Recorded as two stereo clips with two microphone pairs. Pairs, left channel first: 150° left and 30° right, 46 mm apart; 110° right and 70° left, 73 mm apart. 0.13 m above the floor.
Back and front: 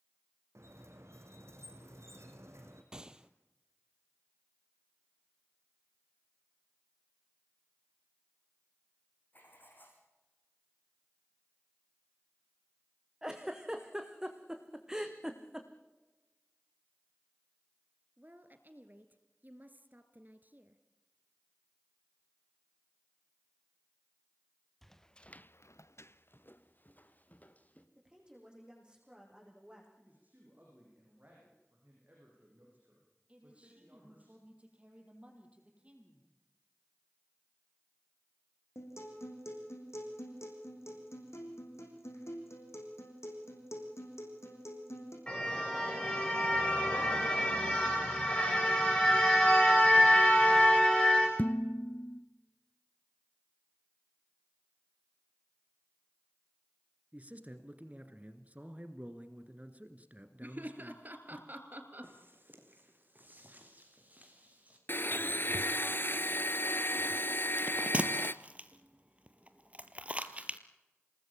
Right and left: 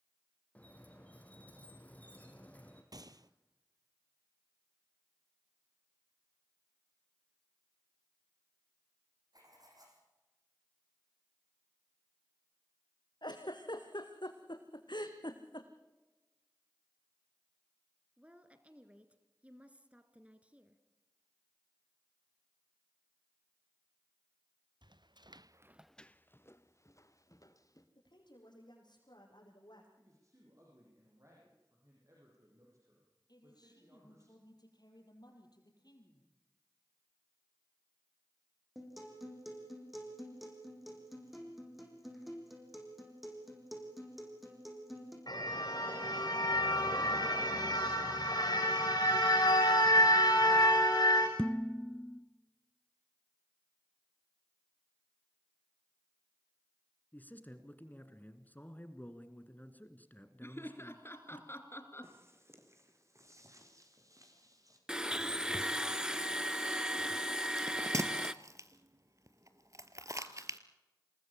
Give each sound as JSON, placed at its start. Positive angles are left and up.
{"t": 0.6, "sound": "a squeak", "azimuth_deg": -40, "distance_m": 3.0}
{"t": 2.9, "sound": "a gunshot", "azimuth_deg": 45, "distance_m": 1.0}
{"t": 9.3, "sound": "writing", "azimuth_deg": 105, "distance_m": 6.0}
{"t": 13.2, "sound": "a giggle", "azimuth_deg": -105, "distance_m": 2.5}
{"t": 18.2, "sound": "a woman speaking", "azimuth_deg": 0, "distance_m": 1.9}
{"t": 24.8, "sound": "footsteps", "azimuth_deg": 65, "distance_m": 1.3}
{"t": 27.9, "sound": "a woman speaking", "azimuth_deg": -100, "distance_m": 6.0}
{"t": 30.0, "sound": "a man speaking", "azimuth_deg": 25, "distance_m": 7.5}
{"t": 33.3, "sound": "a man speaking", "azimuth_deg": -90, "distance_m": 5.0}
{"t": 38.8, "sound": "a guitar", "azimuth_deg": 160, "distance_m": 5.5}
{"t": 45.3, "sound": "a car horn", "azimuth_deg": -140, "distance_m": 7.0}
{"t": 51.4, "sound": "dishes clattering", "azimuth_deg": 180, "distance_m": 1.1}
{"t": 57.1, "sound": "a man speaking", "azimuth_deg": -65, "distance_m": 1.8}
{"t": 60.4, "sound": "laughter", "azimuth_deg": -65, "distance_m": 2.5}
{"t": 62.0, "sound": "footsteps", "azimuth_deg": 10, "distance_m": 4.5}
{"t": 64.9, "sound": "a blender", "azimuth_deg": 150, "distance_m": 0.7}
{"t": 67.6, "sound": "a bell", "azimuth_deg": 30, "distance_m": 1.3}